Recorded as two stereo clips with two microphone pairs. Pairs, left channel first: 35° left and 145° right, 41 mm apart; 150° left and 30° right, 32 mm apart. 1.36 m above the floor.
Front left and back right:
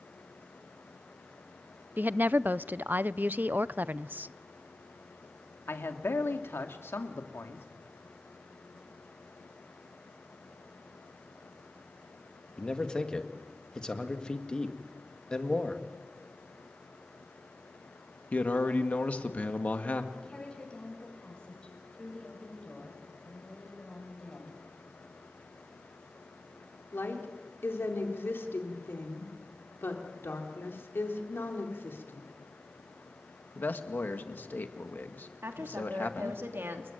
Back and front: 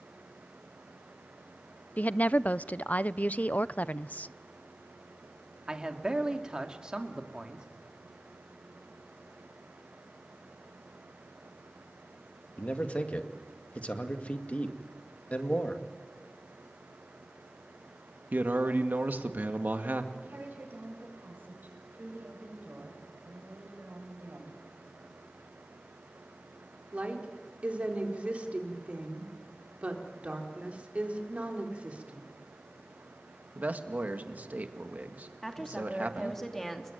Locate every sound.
2.0 s a woman speaking: 175° right, 0.6 m
5.7 s a man speaking: 35° left, 2.5 m
12.6 s a man speaking: 110° left, 2 m
18.3 s a man speaking: 10° right, 1.9 m
20.1 s a woman speaking: 30° right, 7.5 m
26.9 s a woman speaking: 15° left, 4 m
33.5 s a man speaking: straight ahead, 2 m
35.4 s a woman speaking: 130° right, 3 m